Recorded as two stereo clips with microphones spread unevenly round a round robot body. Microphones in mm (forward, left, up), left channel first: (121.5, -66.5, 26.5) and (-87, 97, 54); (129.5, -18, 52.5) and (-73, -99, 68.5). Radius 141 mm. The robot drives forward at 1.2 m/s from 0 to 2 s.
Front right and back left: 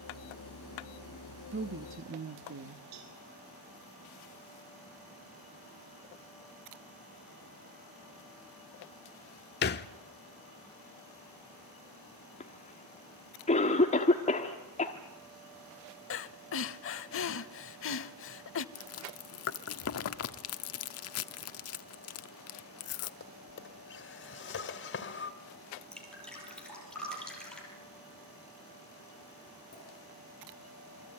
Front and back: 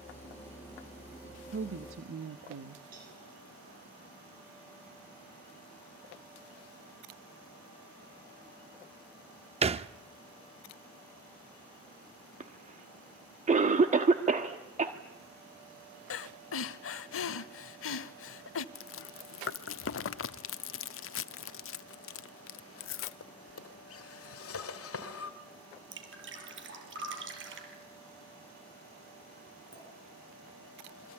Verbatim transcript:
Toby took me up there.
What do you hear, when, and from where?
1.5 s a woman speaking: 170° right, 0.9 m; by 2.8 s 175° right, 1.4 m
2.9 s a cowbell: 145° left, 5 m
9.6 s a thud: 95° right, 0.8 m
12.4 s a cough: 100° right, 1.4 m
16.1 s breathing: 5° left, 0.7 m
18.8 s chewing: 5° right, 0.9 m
23.2 s a drawer: 5° left, 2.0 m
25.9 s dripping: 125° right, 4.5 m
29.7 s a clink: 115° right, 7 m